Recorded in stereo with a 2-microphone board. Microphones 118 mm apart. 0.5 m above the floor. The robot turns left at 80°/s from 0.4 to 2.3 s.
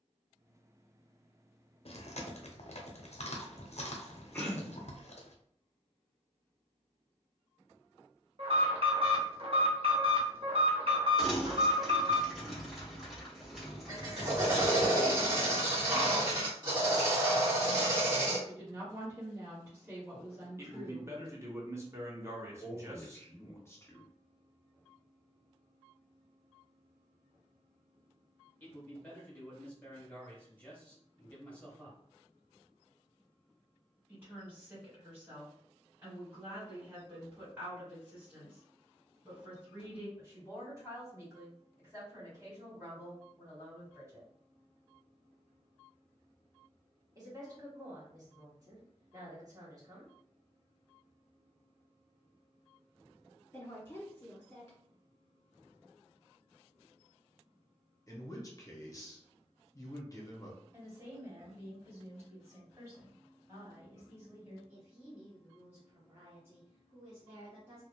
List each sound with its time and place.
1.9 s chewing: 55° left (ahead or behind), 0.5 m; by 5.3 s 65° left (ahead or behind), 0.5 m
4.3 s throat clearing: 10° left (ahead or behind), 0.8 m
8.4 s an alarm: 55° right (ahead or behind), 0.9 m
11.2 s crumpling: centre (ahead or behind), 1.3 m
13.9 s a drill: 40° right (ahead or behind), 1.6 m
18.5 s a woman speaking: 20° right (ahead or behind), 1.3 m
20.6 s a man speaking: 25° right (ahead or behind), 0.7 m
22.6 s a man speaking: 20° left (ahead or behind), 0.8 m
28.6 s a man speaking: 15° left (ahead or behind), 1.5 m
34.1 s a woman speaking: 15° right (ahead or behind), 1.7 m
40.2 s a woman speaking: 30° right (ahead or behind), 1.9 m
47.1 s a woman speaking: 30° right (ahead or behind), 1.2 m
53.5 s a woman speaking: 25° left (ahead or behind), 1.6 m
58.1 s a man speaking: 30° left (ahead or behind), 0.8 m
60.7 s a woman speaking: 25° right (ahead or behind), 1.7 m
64.7 s a woman speaking: 20° right (ahead or behind), 1.0 m